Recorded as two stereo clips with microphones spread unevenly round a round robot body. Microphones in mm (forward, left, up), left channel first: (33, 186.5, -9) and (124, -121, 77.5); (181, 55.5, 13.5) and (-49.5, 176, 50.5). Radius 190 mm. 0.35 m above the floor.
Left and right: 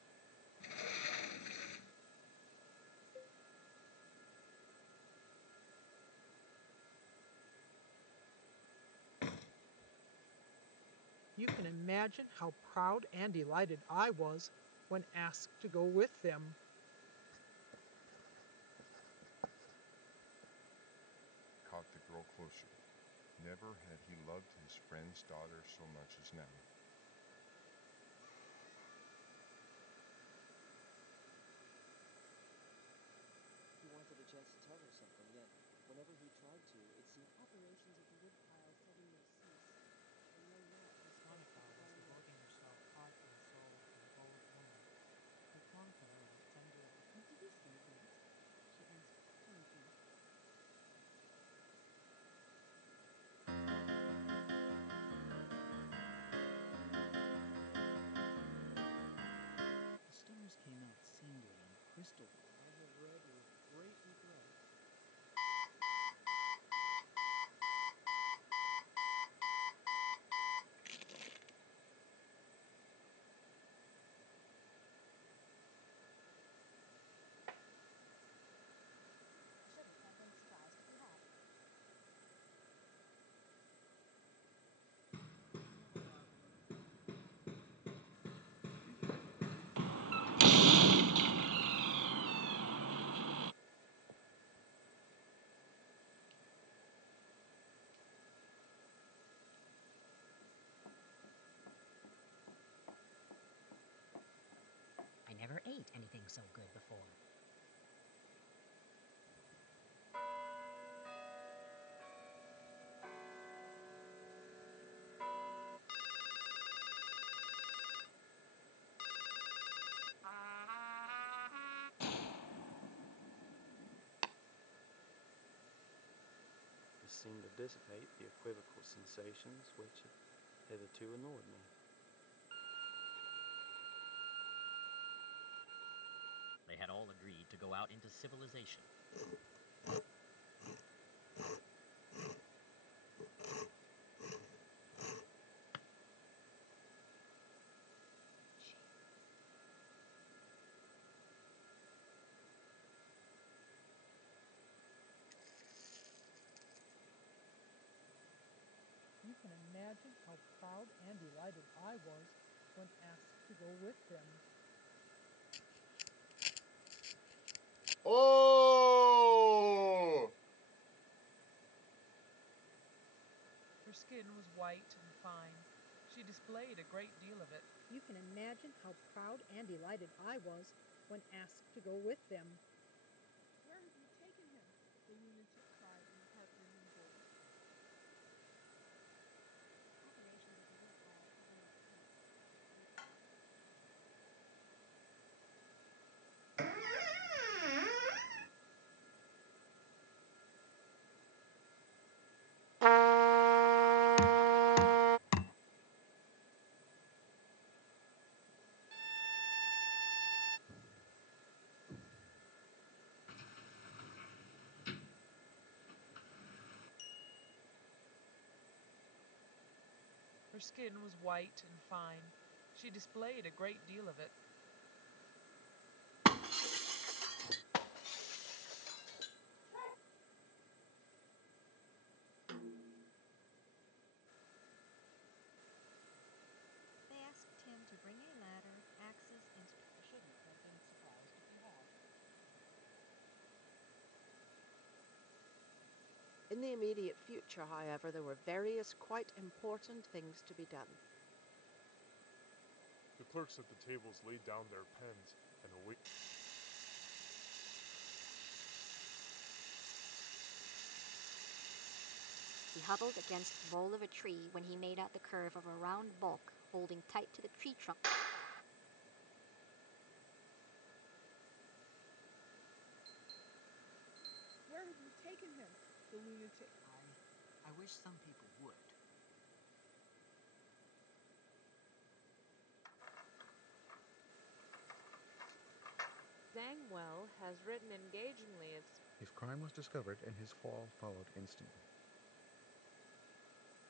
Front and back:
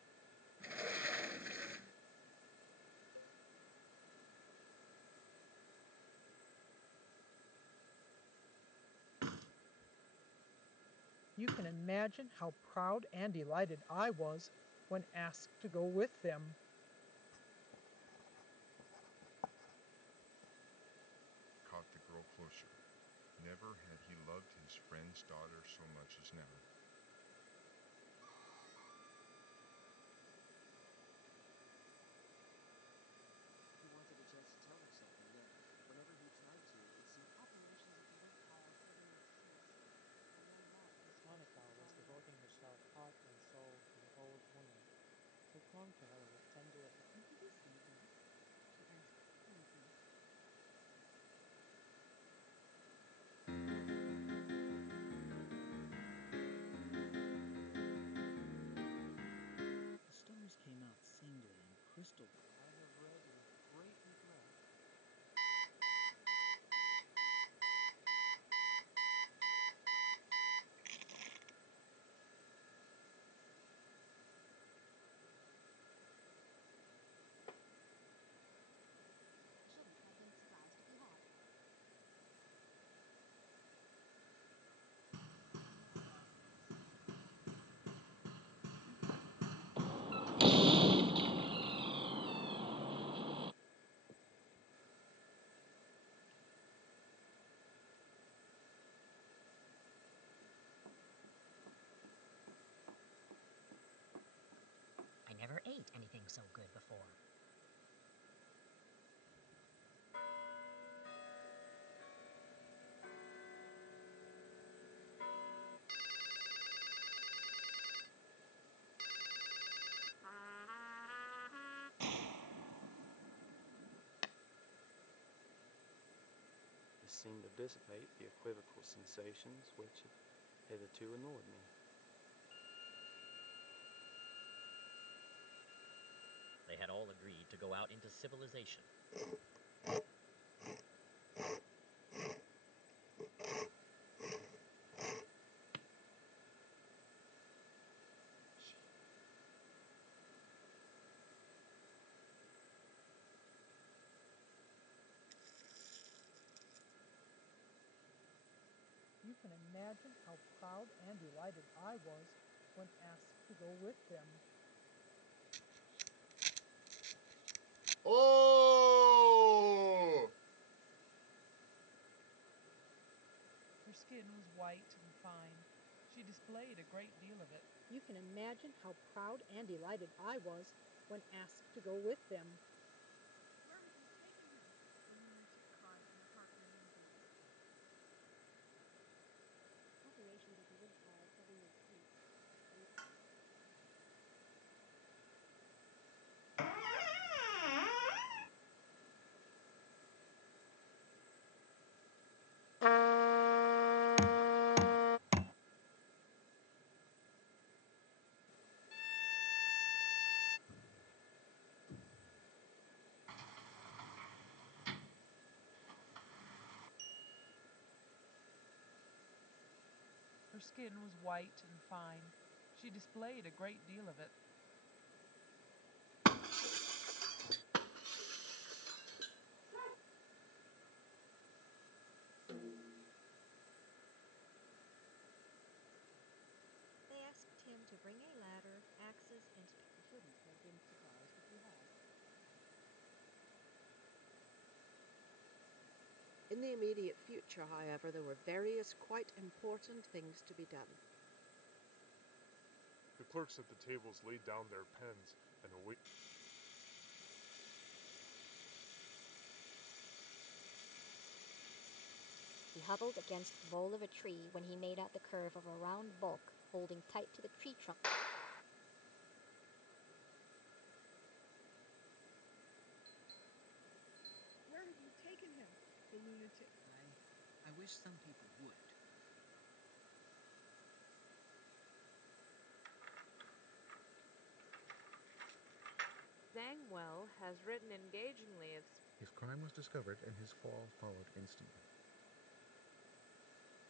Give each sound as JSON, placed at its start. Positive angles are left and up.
{"t": 0.6, "sound": "a sliding door", "azimuth_deg": 70}
{"t": 3.1, "sound": "a cowbell", "azimuth_deg": -165}
{"t": 9.2, "sound": "a door slam", "azimuth_deg": 140}
{"t": 11.4, "sound": "a woman speaking", "azimuth_deg": -110}
{"t": 17.3, "sound": "writing", "azimuth_deg": -20}
{"t": 21.6, "sound": "a man speaking", "azimuth_deg": 170}
{"t": 28.2, "sound": "a violin", "azimuth_deg": 180}
{"t": 33.8, "sound": "a man speaking", "azimuth_deg": 0}
{"t": 37.4, "sound": "a woman speaking", "azimuth_deg": 175}
{"t": 41.2, "sound": "a man speaking", "azimuth_deg": 80}
{"t": 47.1, "sound": "a woman speaking", "azimuth_deg": -150}
{"t": 53.5, "sound": "a piano", "azimuth_deg": -90}
{"t": 60.1, "sound": "a man speaking", "azimuth_deg": 40}
{"t": 62.5, "sound": "a man speaking", "azimuth_deg": -25}
{"t": 65.4, "sound": "an alarm clock", "azimuth_deg": 100}
{"t": 70.8, "sound": "crushing", "azimuth_deg": 180}
{"t": 77.5, "sound": "tapping", "azimuth_deg": -105}
{"t": 79.6, "sound": "a woman speaking", "azimuth_deg": 135}
{"t": 85.1, "sound": "hammering", "azimuth_deg": -170}
{"t": 89.8, "sound": "a door slam", "azimuth_deg": -130}
{"t": 94.1, "sound": "a finger snap", "azimuth_deg": -100}
{"t": 100.4, "sound": "running footsteps", "azimuth_deg": 145}
{"t": 105.3, "sound": "a woman speaking", "azimuth_deg": 155}
{"t": 109.3, "sound": "a bell", "azimuth_deg": 15}
{"t": 115.9, "sound": "a ringtone", "azimuth_deg": 100}
{"t": 120.2, "sound": "a trumpet", "azimuth_deg": -115}
{"t": 122.0, "sound": "a gunshot", "azimuth_deg": 155}
{"t": 124.2, "sound": "tapping", "azimuth_deg": -40}
{"t": 127.0, "sound": "a man speaking", "azimuth_deg": 55}
{"t": 132.5, "sound": "a violin", "azimuth_deg": -70}
{"t": 136.7, "sound": "a man speaking", "azimuth_deg": 120}
{"t": 139.1, "sound": "sawing", "azimuth_deg": 65}
{"t": 145.7, "sound": "a drawer", "azimuth_deg": 90}
{"t": 148.6, "sound": "whispering", "azimuth_deg": 125}
{"t": 155.3, "sound": "a dropped coin", "azimuth_deg": -165}
{"t": 159.2, "sound": "a woman speaking", "azimuth_deg": 45}
{"t": 165.5, "sound": "a camera shutter", "azimuth_deg": 165}
{"t": 168.1, "sound": "a shout", "azimuth_deg": 170}
{"t": 173.9, "sound": "a woman speaking", "azimuth_deg": -140}
{"t": 177.9, "sound": "a woman speaking", "azimuth_deg": 80}
{"t": 183.6, "sound": "a woman speaking", "azimuth_deg": 175}
{"t": 190.0, "sound": "a woman speaking", "azimuth_deg": 85}
{"t": 193.0, "sound": "dishes clattering", "azimuth_deg": 125}
{"t": 196.6, "sound": "a squeak", "azimuth_deg": -20}
{"t": 202.8, "sound": "a trumpet", "azimuth_deg": -50}
{"t": 204.2, "sound": "knocking", "azimuth_deg": 85}
{"t": 208.9, "sound": "a violin", "azimuth_deg": -10}
{"t": 210.7, "sound": "a thud", "azimuth_deg": 5}
{"t": 213.3, "sound": "a sliding door", "azimuth_deg": 175}
{"t": 217.0, "sound": "a clink", "azimuth_deg": 160}
{"t": 220.5, "sound": "a woman speaking", "azimuth_deg": -110}
{"t": 226.2, "sound": "breaking glass", "azimuth_deg": -150}
{"t": 227.7, "sound": "breaking glass", "azimuth_deg": 120}
{"t": 232.5, "sound": "a snare drum", "azimuth_deg": -130}
{"t": 237.1, "sound": "a woman speaking", "azimuth_deg": 120}
{"t": 240.0, "sound": "a woman speaking", "azimuth_deg": -110}
{"t": 246.5, "sound": "a woman speaking", "azimuth_deg": 155}
{"t": 253.2, "sound": "a man speaking", "azimuth_deg": 85}
{"t": 256.1, "sound": "frying", "azimuth_deg": -95}
{"t": 262.8, "sound": "a woman speaking", "azimuth_deg": -65}
{"t": 268.0, "sound": "a clap", "azimuth_deg": -80}
{"t": 273.1, "sound": "a bell", "azimuth_deg": -140}
{"t": 274.7, "sound": "a woman speaking", "azimuth_deg": 10}
{"t": 276.8, "sound": "a man speaking", "azimuth_deg": 110}
{"t": 282.9, "sound": "keys jangling", "azimuth_deg": 150}
{"t": 286.5, "sound": "a woman speaking", "azimuth_deg": 25}
{"t": 289.2, "sound": "a man speaking", "azimuth_deg": 180}